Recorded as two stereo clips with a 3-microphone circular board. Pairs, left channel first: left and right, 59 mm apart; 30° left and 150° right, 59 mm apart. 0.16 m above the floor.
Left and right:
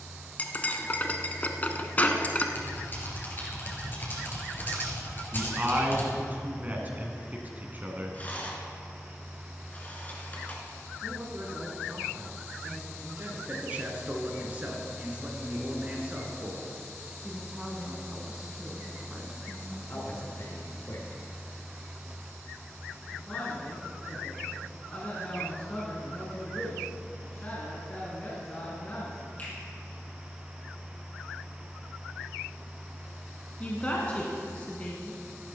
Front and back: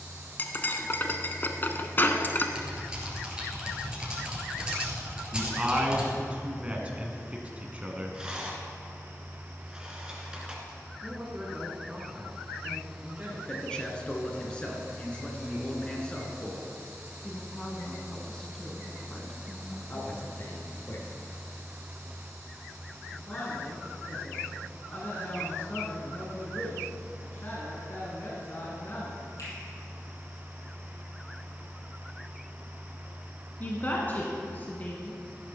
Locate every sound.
0.4 s cutlery clinking: 50° left, 0.8 m
2.5 s typing on a keyboard: 140° left, 2.5 m
5.3 s a man speaking: 100° right, 1.5 m
8.1 s a rattle: 140° left, 1.9 m
11.0 s a man speaking: 90° right, 1.8 m
13.5 s a man speaking: 35° right, 1.8 m
17.2 s a woman speaking: 35° right, 1.7 m
19.9 s a man speaking: 65° left, 2.5 m
23.1 s a man speaking: 45° left, 1.9 m
29.4 s a finger snap: 25° left, 5 m
33.6 s a woman speaking: 45° left, 1.4 m